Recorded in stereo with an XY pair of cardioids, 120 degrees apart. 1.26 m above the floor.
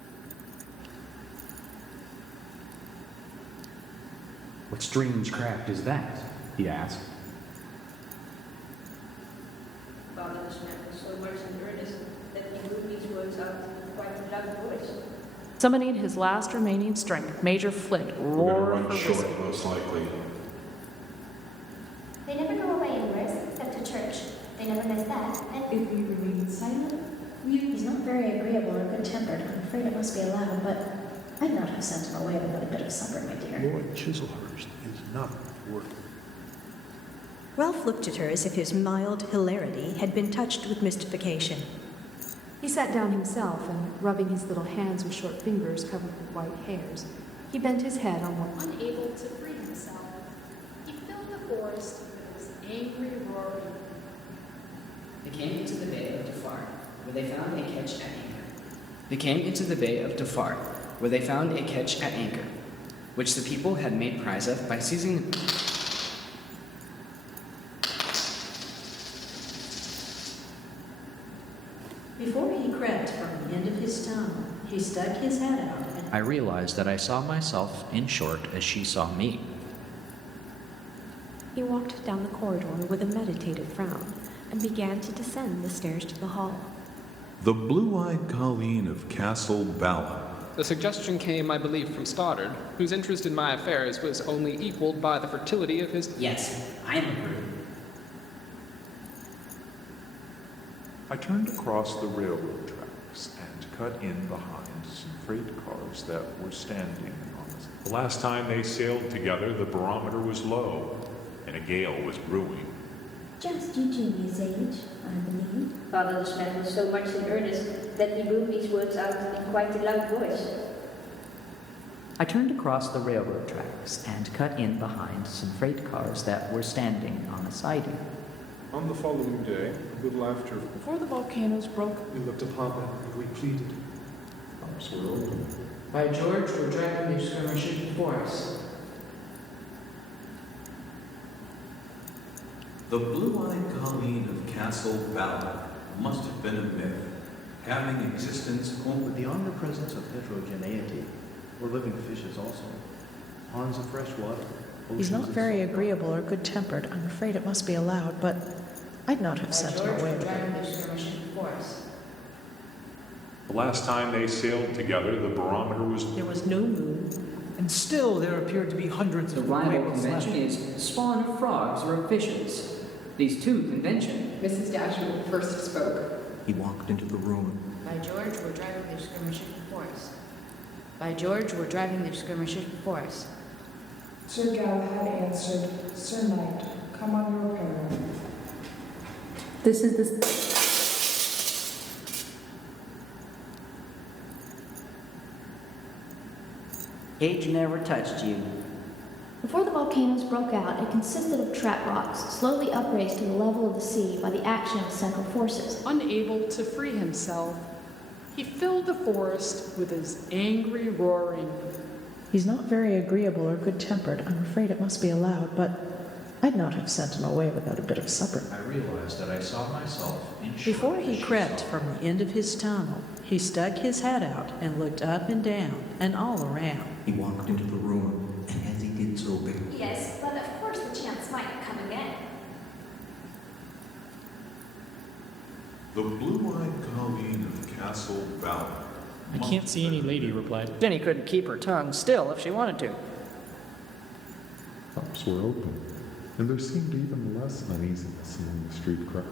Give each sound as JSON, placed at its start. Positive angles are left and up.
{"t": 4.7, "sound": "a man speaking", "azimuth_deg": -35, "distance_m": 0.7}
{"t": 10.2, "sound": "a woman speaking", "azimuth_deg": 70, "distance_m": 3.0}
{"t": 15.6, "sound": "a woman speaking", "azimuth_deg": 5, "distance_m": 0.7}
{"t": 18.4, "sound": "a man speaking", "azimuth_deg": -60, "distance_m": 1.3}
{"t": 22.3, "sound": "a woman speaking", "azimuth_deg": 40, "distance_m": 3.5}
{"t": 25.7, "sound": "a woman speaking", "azimuth_deg": 70, "distance_m": 1.7}
{"t": 27.7, "sound": "a woman speaking", "azimuth_deg": 40, "distance_m": 2.5}
{"t": 33.6, "sound": "a man speaking", "azimuth_deg": -50, "distance_m": 0.8}
{"t": 37.6, "sound": "a woman speaking", "azimuth_deg": 45, "distance_m": 0.8}
{"t": 42.6, "sound": "a woman speaking", "azimuth_deg": -10, "distance_m": 1.1}
{"t": 48.6, "sound": "a woman speaking", "azimuth_deg": 65, "distance_m": 2.5}
{"t": 55.2, "sound": "a man speaking", "azimuth_deg": 65, "distance_m": 3.0}
{"t": 59.1, "sound": "a man speaking", "azimuth_deg": 30, "distance_m": 1.3}
{"t": 65.3, "sound": "a dropped coin", "azimuth_deg": 65, "distance_m": 2.5}
{"t": 72.2, "sound": "a woman speaking", "azimuth_deg": 50, "distance_m": 3.0}
{"t": 76.1, "sound": "a man speaking", "azimuth_deg": -60, "distance_m": 0.5}
{"t": 81.6, "sound": "a woman speaking", "azimuth_deg": -10, "distance_m": 0.9}
{"t": 87.4, "sound": "a man speaking", "azimuth_deg": -20, "distance_m": 0.5}
{"t": 90.6, "sound": "a man speaking", "azimuth_deg": 50, "distance_m": 0.6}
{"t": 96.2, "sound": "a man speaking", "azimuth_deg": 40, "distance_m": 2.5}
{"t": 101.1, "sound": "a man speaking", "azimuth_deg": 20, "distance_m": 1.1}
{"t": 107.8, "sound": "a man speaking", "azimuth_deg": 55, "distance_m": 1.0}
{"t": 113.4, "sound": "a woman speaking", "azimuth_deg": 35, "distance_m": 1.9}
{"t": 115.9, "sound": "a woman speaking", "azimuth_deg": 40, "distance_m": 2.5}
{"t": 122.2, "sound": "a man speaking", "azimuth_deg": 60, "distance_m": 0.7}
{"t": 128.7, "sound": "a man speaking", "azimuth_deg": -55, "distance_m": 1.2}
{"t": 130.8, "sound": "a woman speaking", "azimuth_deg": 20, "distance_m": 1.1}
{"t": 132.1, "sound": "a man speaking", "azimuth_deg": -10, "distance_m": 1.5}
{"t": 134.6, "sound": "a man speaking", "azimuth_deg": 60, "distance_m": 3.0}
{"t": 135.9, "sound": "a woman speaking", "azimuth_deg": 50, "distance_m": 2.0}
{"t": 142.8, "sound": "a man speaking", "azimuth_deg": 70, "distance_m": 2.5}
{"t": 149.1, "sound": "a man speaking", "azimuth_deg": 20, "distance_m": 1.2}
{"t": 155.0, "sound": "a woman speaking", "azimuth_deg": 15, "distance_m": 0.7}
{"t": 159.5, "sound": "a woman speaking", "azimuth_deg": 70, "distance_m": 4.0}
{"t": 163.5, "sound": "a man speaking", "azimuth_deg": 10, "distance_m": 1.6}
{"t": 166.2, "sound": "a woman speaking", "azimuth_deg": 0, "distance_m": 1.3}
{"t": 167.6, "sound": "a man speaking", "azimuth_deg": 35, "distance_m": 1.1}
{"t": 169.3, "sound": "a man speaking", "azimuth_deg": -55, "distance_m": 1.4}
{"t": 174.4, "sound": "a woman speaking", "azimuth_deg": 45, "distance_m": 2.5}
{"t": 176.5, "sound": "a man speaking", "azimuth_deg": 70, "distance_m": 0.9}
{"t": 177.8, "sound": "a woman speaking", "azimuth_deg": -65, "distance_m": 1.6}
{"t": 181.0, "sound": "a woman speaking", "azimuth_deg": 5, "distance_m": 1.1}
{"t": 184.3, "sound": "a woman speaking", "azimuth_deg": 50, "distance_m": 3.0}
{"t": 187.9, "sound": "typing on a keyboard", "azimuth_deg": -25, "distance_m": 1.3}
{"t": 190.2, "sound": "breaking glass", "azimuth_deg": -60, "distance_m": 1.0}
{"t": 197.2, "sound": "a man speaking", "azimuth_deg": 40, "distance_m": 1.3}
{"t": 199.4, "sound": "a woman speaking", "azimuth_deg": 15, "distance_m": 1.3}
{"t": 205.8, "sound": "a woman speaking", "azimuth_deg": 10, "distance_m": 1.1}
{"t": 212.3, "sound": "a woman speaking", "azimuth_deg": 15, "distance_m": 0.6}
{"t": 218.5, "sound": "a man speaking", "azimuth_deg": 50, "distance_m": 2.0}
{"t": 220.7, "sound": "a woman speaking", "azimuth_deg": 10, "distance_m": 0.8}
{"t": 227.1, "sound": "a man speaking", "azimuth_deg": 60, "distance_m": 2.5}
{"t": 229.7, "sound": "a woman speaking", "azimuth_deg": 65, "distance_m": 3.5}
{"t": 235.9, "sound": "a man speaking", "azimuth_deg": 65, "distance_m": 1.9}
{"t": 239.3, "sound": "a man speaking", "azimuth_deg": -50, "distance_m": 0.5}
{"t": 240.8, "sound": "a man speaking", "azimuth_deg": -40, "distance_m": 0.5}
{"t": 245.0, "sound": "a man speaking", "azimuth_deg": 55, "distance_m": 0.6}